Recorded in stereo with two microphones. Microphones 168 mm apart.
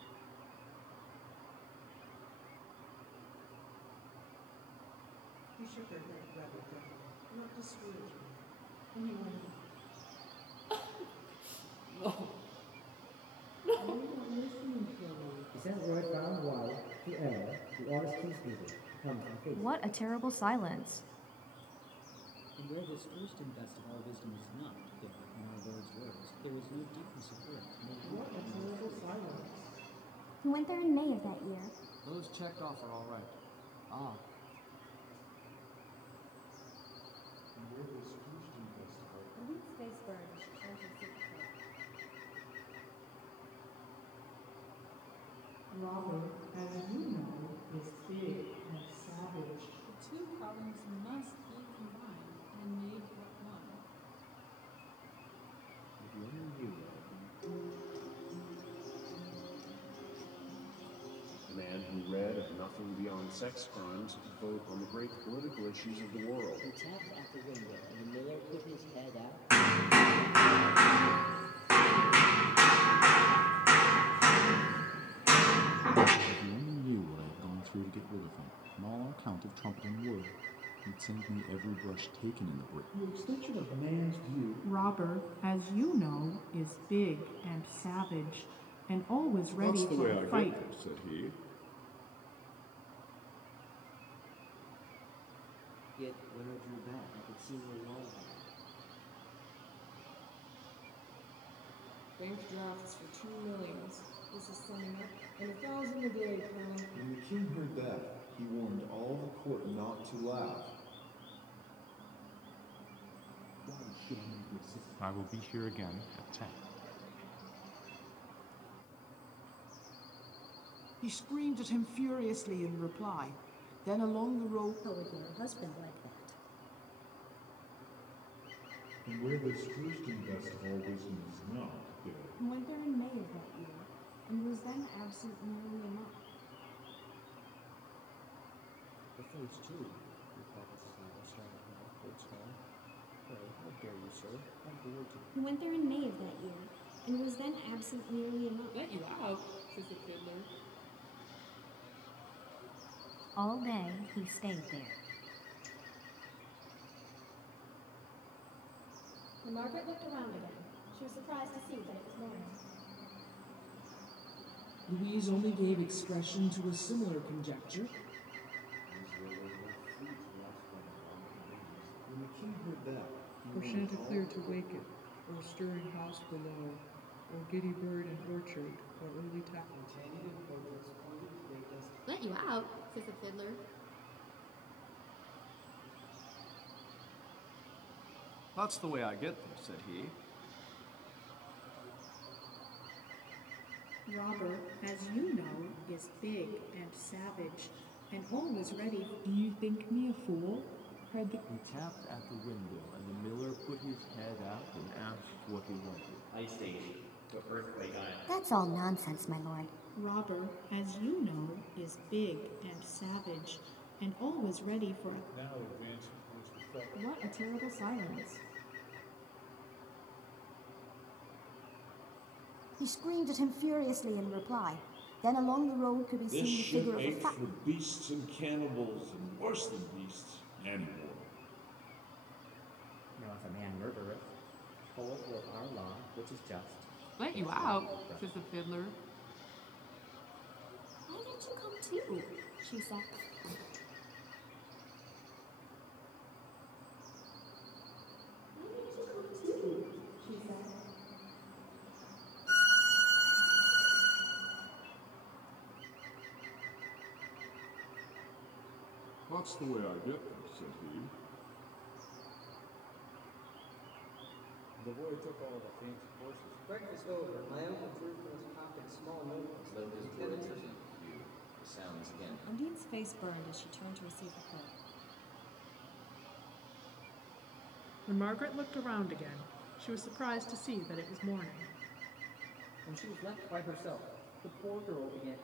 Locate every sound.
5.6 s a woman speaking: 75° right (ahead or behind), 8.5 m
10.7 s crying: 10° right (ahead or behind), 3.5 m
13.8 s a woman speaking: 60° right (ahead or behind), 3.5 m
15.5 s a man speaking: 60° right (ahead or behind), 3 m
19.6 s a woman speaking: 10° left (ahead or behind), 1.0 m
22.6 s a man speaking: 30° left (ahead or behind), 2.5 m
28.0 s a woman speaking: 55° right (ahead or behind), 4.5 m
30.4 s a woman speaking: 20° left (ahead or behind), 1.2 m
32.0 s a man speaking: 25° right (ahead or behind), 1.7 m
37.5 s a man speaking: 75° right (ahead or behind), 7.5 m
39.4 s a woman speaking: 5° left (ahead or behind), 3 m
45.7 s a woman speaking: 75° right (ahead or behind), 7.5 m
49.9 s a woman speaking: 30° right (ahead or behind), 6.5 m
56.0 s a man speaking: 70° left (ahead or behind), 3.5 m
57.4 s a guitar: 55° left (ahead or behind), 4.5 m
61.5 s a man speaking: 20° left (ahead or behind), 5 m
66.6 s a man speaking: 45° left (ahead or behind), 5 m
69.5 s hammering: 15° right (ahead or behind), 5 m
76.3 s a man speaking: 30° right (ahead or behind), 1.1 m
82.9 s a man speaking: 35° right (ahead or behind), 4.5 m
84.6 s a woman speaking: 10° left (ahead or behind), 1.4 m
89.6 s a man speaking: 55° left (ahead or behind), 2.5 m
96.0 s a man speaking: 5° right (ahead or behind), 2.5 m
102.2 s a woman speaking: 35° right (ahead or behind), 3 m
106.9 s a man speaking: 45° right (ahead or behind), 6 m
113.7 s a man speaking: 25° right (ahead or behind), 3 m
115.0 s a man speaking: 10° left (ahead or behind), 1.1 m
121.0 s a woman speaking: centre (ahead or behind), 1.3 m
124.8 s a woman speaking: 25° left (ahead or behind), 3 m
129.1 s a man speaking: 50° right (ahead or behind), 6 m
132.4 s a woman speaking: 25° left (ahead or behind), 1.5 m
139.2 s a man speaking: 15° left (ahead or behind), 4.5 m
145.3 s a woman speaking: 35° right (ahead or behind), 2.5 m
148.7 s a woman speaking: 40° right (ahead or behind), 3.5 m
153.4 s a woman speaking: 10° left (ahead or behind), 1.0 m
159.4 s a woman speaking: 40° right (ahead or behind), 6.5 m
164.9 s a woman speaking: 25° left (ahead or behind), 2.5 m
168.9 s a man speaking: 80° right, 6 m
172.1 s a man speaking: 55° right (ahead or behind), 5 m
173.5 s a woman speaking: 65° left (ahead or behind), 2.5 m
179.7 s a man speaking: 75° right (ahead or behind), 9.5 m
182.1 s a woman speaking: 30° right (ahead or behind), 2.5 m
188.6 s a man speaking: 5° right (ahead or behind), 1.1 m
194.1 s a woman speaking: 60° left (ahead or behind), 3 m
199.2 s a woman speaking: 45° right (ahead or behind), 1.5 m
201.5 s a man speaking: 15° left (ahead or behind), 1.3 m
206.3 s a man speaking: 75° right (ahead or behind), 8 m
208.3 s a woman speaking: 20° left (ahead or behind), 1.4 m
210.0 s a woman speaking: 45° left (ahead or behind), 2.5 m
215.3 s a man speaking: 20° left (ahead or behind), 4.5 m
216.9 s a woman speaking: 40° right (ahead or behind), 1.4 m
222.8 s a woman speaking: 20° right (ahead or behind), 1.0 m
226.3 s a man speaking: 45° right (ahead or behind), 4 m
233.2 s a man speaking: 15° right (ahead or behind), 4 m
237.2 s a woman speaking: 5° left (ahead or behind), 1.4 m
241.1 s a woman speaking: 30° right (ahead or behind), 1.8 m
243.1 s writing: 50° right (ahead or behind), 9.5 m
248.6 s a woman speaking: 70° right (ahead or behind), 8 m
252.5 s a violin: 15° left (ahead or behind), 4 m
259.3 s a man speaking: 35° left (ahead or behind), 1.9 m
264.8 s a man speaking: 15° right (ahead or behind), 3 m
266.7 s a man speaking: 30° right (ahead or behind), 9.5 m
269.6 s a man speaking: 25° right (ahead or behind), 8.5 m
272.5 s a woman speaking: 40° left (ahead or behind), 1.4 m
278.1 s a woman speaking: 5° right (ahead or behind), 2.0 m
282.9 s a man speaking: 10° right (ahead or behind), 4 m